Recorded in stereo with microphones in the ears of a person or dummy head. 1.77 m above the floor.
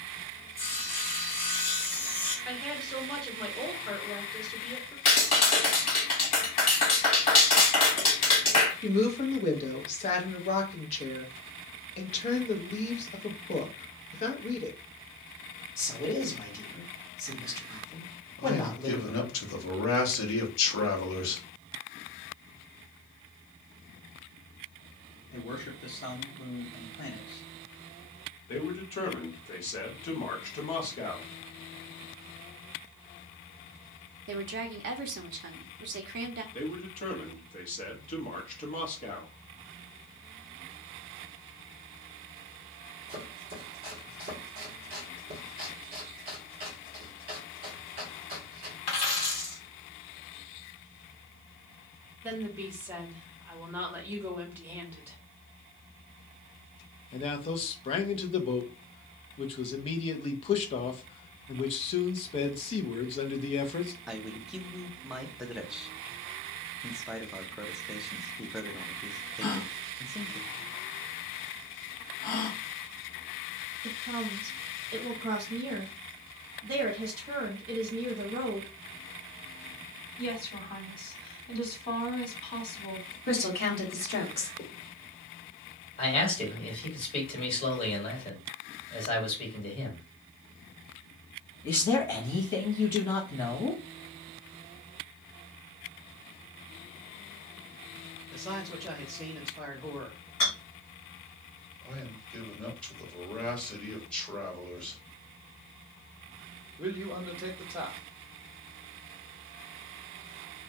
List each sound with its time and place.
0.6 s sawing: 20° left (ahead or behind), 1.5 m
2.5 s a woman speaking: centre (ahead or behind), 1.1 m
5.0 s a clap: 40° left (ahead or behind), 1.8 m
8.8 s a woman speaking: 40° left (ahead or behind), 0.7 m
15.8 s a man speaking: 20° left (ahead or behind), 1.1 m
18.4 s a man speaking: 70° left (ahead or behind), 0.8 m
25.3 s a man speaking: 60° left (ahead or behind), 0.9 m
28.5 s a man speaking: 35° left (ahead or behind), 0.8 m
34.3 s a woman speaking: 45° right (ahead or behind), 0.5 m
36.5 s a man speaking: 40° left (ahead or behind), 1.0 m
43.1 s chopping: 30° right (ahead or behind), 1.4 m
48.9 s a dropped coin: 35° left (ahead or behind), 1.6 m
52.2 s a woman speaking: 10° right (ahead or behind), 0.9 m
57.1 s a man speaking: 35° left (ahead or behind), 0.5 m
64.1 s a man speaking: centre (ahead or behind), 0.5 m
69.4 s a gasp: 50° left (ahead or behind), 0.7 m
73.8 s a woman speaking: 35° right (ahead or behind), 0.9 m
80.2 s a woman speaking: 35° left (ahead or behind), 1.4 m
83.3 s a woman speaking: 45° left (ahead or behind), 0.9 m
84.6 s a zipper: 35° left (ahead or behind), 1.5 m
86.0 s a man speaking: 35° left (ahead or behind), 1.5 m
91.6 s a man speaking: 20° left (ahead or behind), 0.8 m
98.3 s a man speaking: 5° right (ahead or behind), 0.7 m
100.4 s a rattle: 40° left (ahead or behind), 1.5 m
101.8 s a man speaking: 5° left (ahead or behind), 1.1 m
106.8 s a man speaking: 10° right (ahead or behind), 0.7 m